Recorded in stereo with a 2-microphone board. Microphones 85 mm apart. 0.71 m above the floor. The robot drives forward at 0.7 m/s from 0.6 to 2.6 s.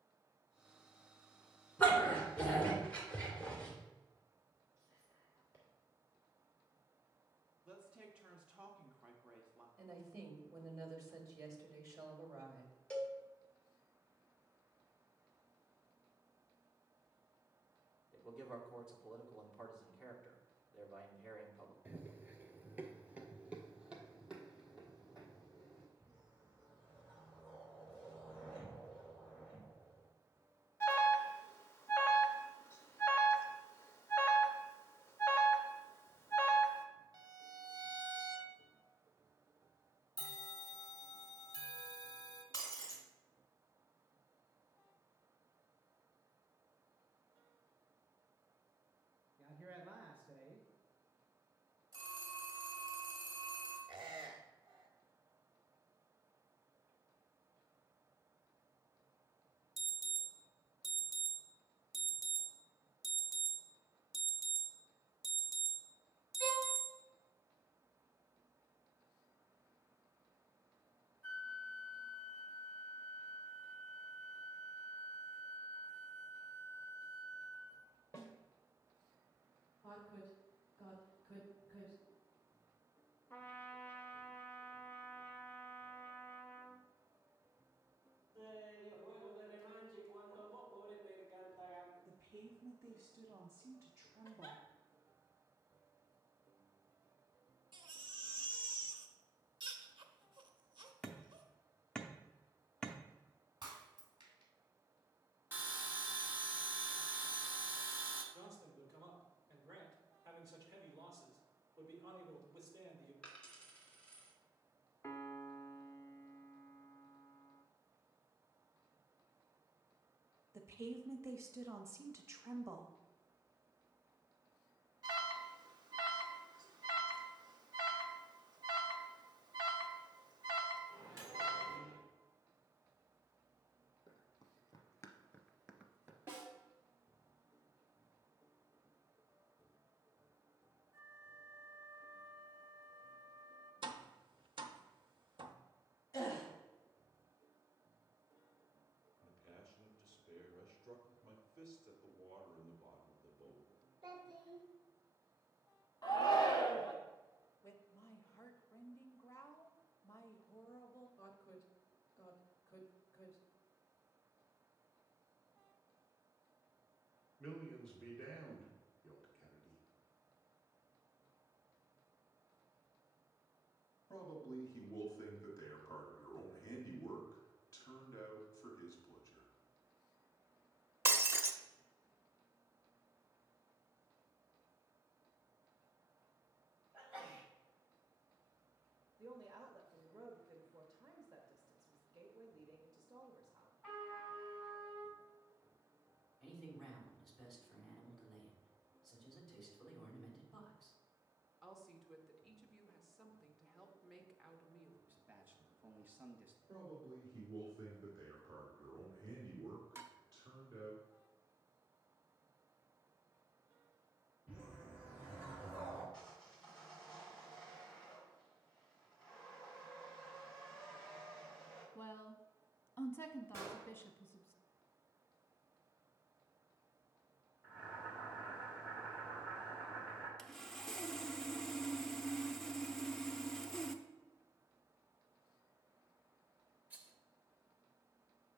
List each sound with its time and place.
1.8 s a dog barking: 15° left (ahead or behind), 2 m
4.8 s whispering: 35° right (ahead or behind), 1.7 m
7.7 s a woman speaking: 15° right (ahead or behind), 0.7 m
9.8 s a woman speaking: 40° right (ahead or behind), 1.4 m
12.9 s a cowbell: 15° left (ahead or behind), 1.2 m
18.1 s a man speaking: 10° right (ahead or behind), 1.8 m
21.9 s running footsteps: 25° right (ahead or behind), 0.7 m; by 25.9 s 5° right (ahead or behind), 2 m
26.0 s a whoosh: 10° left (ahead or behind), 3 m
30.8 s an alarm: 30° left (ahead or behind), 0.7 m
37.1 s a violin: 50° right (ahead or behind), 0.7 m
40.2 s a bell: 50° left (ahead or behind), 1.8 m
42.5 s breaking glass: 45° left (ahead or behind), 1.7 m
49.4 s a man speaking: 20° right (ahead or behind), 1.0 m
51.9 s a phone ringing: 45° right (ahead or behind), 2.5 m
53.9 s a squeak: 75° right (ahead or behind), 1.1 m
59.8 s an alarm: centre (ahead or behind), 1.7 m
66.4 s a violin: 15° left (ahead or behind), 1.4 m
71.2 s a flute: 20° left (ahead or behind), 1.3 m
78.1 s a snare drum: 35° left (ahead or behind), 1.4 m
79.8 s a woman speaking: 25° left (ahead or behind), 2.5 m
83.3 s a trumpet: 20° left (ahead or behind), 0.8 m
88.3 s laughter: 45° right (ahead or behind), 2.5 m
92.0 s a woman speaking: 35° right (ahead or behind), 0.8 m
94.2 s a giggle: 40° left (ahead or behind), 1.3 m
97.7 s a baby crying: 70° right (ahead or behind), 0.9 m
101.0 s hammering: 10° left (ahead or behind), 0.7 m
103.6 s breaking glass: 65° right (ahead or behind), 1.8 m
105.5 s a bell: 20° right (ahead or behind), 1.0 m
108.3 s a man speaking: 40° right (ahead or behind), 2.5 m
113.2 s a dropped coin: 10° left (ahead or behind), 2.5 m
115.0 s a piano: 30° left (ahead or behind), 0.6 m
120.5 s a woman speaking: 35° right (ahead or behind), 0.8 m
125.0 s an alarm: 55° right (ahead or behind), 0.8 m
130.9 s a microwave: 40° right (ahead or behind), 2.5 m
134.1 s running footsteps: 55° left (ahead or behind), 1.4 m; by 136.2 s 30° right (ahead or behind), 0.9 m
136.3 s a snare drum: 25° right (ahead or behind), 3 m
140.9 s a flute: 40° right (ahead or behind), 1.1 m
143.8 s tapping: 70° right (ahead or behind), 0.7 m
146.1 s a gasp: 40° left (ahead or behind), 1.9 m
149.2 s a man speaking: 40° right (ahead or behind), 1.9 m
154.0 s a child speaking: 60° right (ahead or behind), 1.3 m
156.0 s a shout: 50° left (ahead or behind), 1.6 m
157.6 s a woman speaking: 35° left (ahead or behind), 0.8 m
161.2 s a woman speaking: 35° left (ahead or behind), 1.1 m
167.4 s a man speaking: 10° left (ahead or behind), 1.8 m
174.1 s a man speaking: 40° left (ahead or behind), 1.7 m
181.1 s breaking glass: 30° right (ahead or behind), 0.5 m
186.9 s a sneeze: 15° right (ahead or behind), 3.5 m
189.2 s a woman speaking: 45° right (ahead or behind), 0.9 m
193.8 s a trumpet: 5° left (ahead or behind), 3.5 m
196.4 s a man speaking: centre (ahead or behind), 3 m
201.6 s a woman speaking: centre (ahead or behind), 0.8 m
205.1 s a man speaking: 20° right (ahead or behind), 0.8 m
206.7 s a man speaking: 50° right (ahead or behind), 2 m
209.9 s dishes clattering: 30° right (ahead or behind), 0.5 m
214.5 s a whoosh: 20° right (ahead or behind), 3 m
216.1 s sawing: 10° left (ahead or behind), 3.5 m
221.9 s a woman speaking: 25° left (ahead or behind), 0.6 m
223.5 s an explosion: 35° right (ahead or behind), 3 m
227.6 s boiling: 15° right (ahead or behind), 3 m
230.4 s sawing: 5° left (ahead or behind), 0.5 m
236.9 s a rattle: 20° right (ahead or behind), 0.8 m